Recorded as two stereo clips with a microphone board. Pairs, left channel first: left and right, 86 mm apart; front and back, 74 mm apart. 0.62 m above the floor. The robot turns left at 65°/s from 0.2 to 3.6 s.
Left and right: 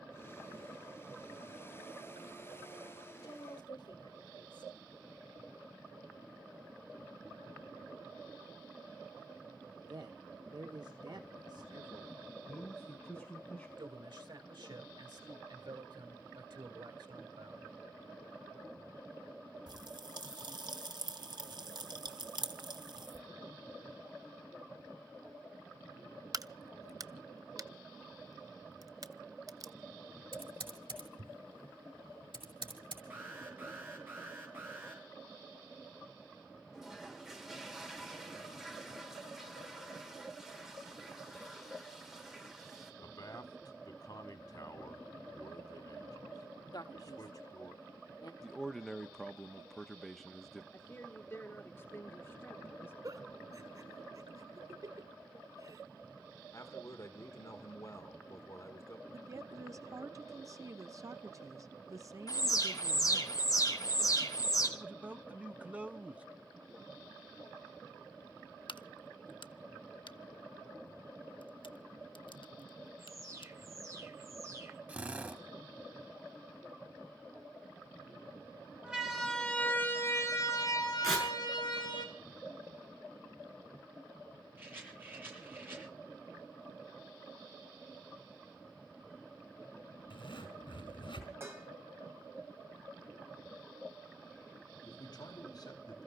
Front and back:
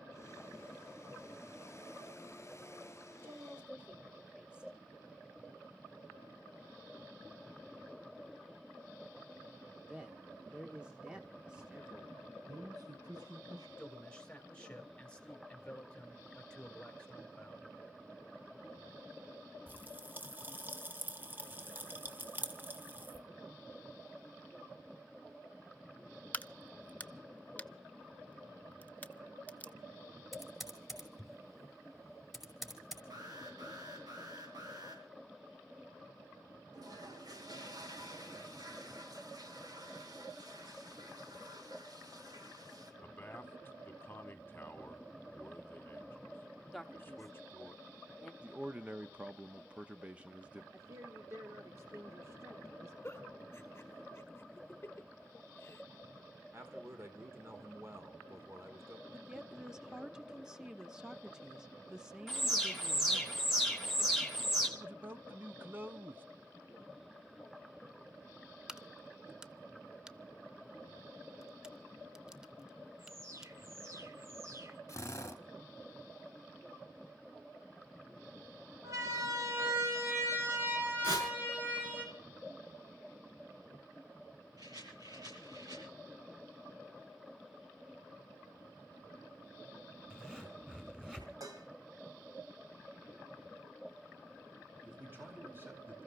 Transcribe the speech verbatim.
Then, there is dampness everywhere. Gilgamesh sat in the ship, and sleep enveloped him like to a black storm cloud. Switchboard. The ordinary problem of perturbation is different. I fear you dare not expend your strength. Afterward, I grew to know him well, both while I was governor. Yet it is hard to conceive that Socrates, the same individual man. What about the new clothes? Try to accept the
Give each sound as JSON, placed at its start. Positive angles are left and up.
{"t": 3.2, "sound": "a woman speaking", "azimuth_deg": 135, "distance_m": 2.5}
{"t": 9.9, "sound": "a man speaking", "azimuth_deg": -105, "distance_m": 1.1}
{"t": 12.5, "sound": "a man speaking", "azimuth_deg": 170, "distance_m": 5.0}
{"t": 13.8, "sound": "a man speaking", "azimuth_deg": -75, "distance_m": 2.5}
{"t": 19.7, "sound": "a pop", "azimuth_deg": -115, "distance_m": 1.3}
{"t": 26.3, "sound": "a crack", "azimuth_deg": -60, "distance_m": 0.5}
{"t": 30.3, "sound": "typing on a keyboard", "azimuth_deg": -90, "distance_m": 5.0}
{"t": 33.1, "sound": "an alarm", "azimuth_deg": -155, "distance_m": 6.0}
{"t": 36.7, "sound": "a toilet flushing", "azimuth_deg": -175, "distance_m": 1.9}
{"t": 43.0, "sound": "a man speaking", "azimuth_deg": 60, "distance_m": 1.3}
{"t": 46.7, "sound": "a man speaking", "azimuth_deg": 90, "distance_m": 1.0}
{"t": 48.4, "sound": "a man speaking", "azimuth_deg": 175, "distance_m": 0.8}
{"t": 50.7, "sound": "a woman speaking", "azimuth_deg": 145, "distance_m": 1.3}
{"t": 53.0, "sound": "a giggle", "azimuth_deg": -55, "distance_m": 2.0}
{"t": 56.5, "sound": "a man speaking", "azimuth_deg": 135, "distance_m": 1.7}
{"t": 59.1, "sound": "a woman speaking", "azimuth_deg": -105, "distance_m": 0.8}
{"t": 62.3, "sound": "an alarm", "azimuth_deg": 95, "distance_m": 2.5}
{"t": 64.8, "sound": "a man speaking", "azimuth_deg": -150, "distance_m": 0.7}
{"t": 68.7, "sound": "a crack", "azimuth_deg": 100, "distance_m": 0.5}
{"t": 73.0, "sound": "an alarm", "azimuth_deg": -140, "distance_m": 2.5}
{"t": 74.9, "sound": "a drill", "azimuth_deg": -25, "distance_m": 1.4}
{"t": 78.8, "sound": "a siren", "azimuth_deg": -165, "distance_m": 2.0}
{"t": 81.0, "sound": "tearing paper", "azimuth_deg": 180, "distance_m": 6.5}
{"t": 84.6, "sound": "a rattle", "azimuth_deg": -155, "distance_m": 8.5}
{"t": 90.1, "sound": "a zipper", "azimuth_deg": 105, "distance_m": 4.0}
{"t": 91.4, "sound": "dishes clattering", "azimuth_deg": -150, "distance_m": 2.5}
{"t": 94.8, "sound": "a man speaking", "azimuth_deg": 125, "distance_m": 4.5}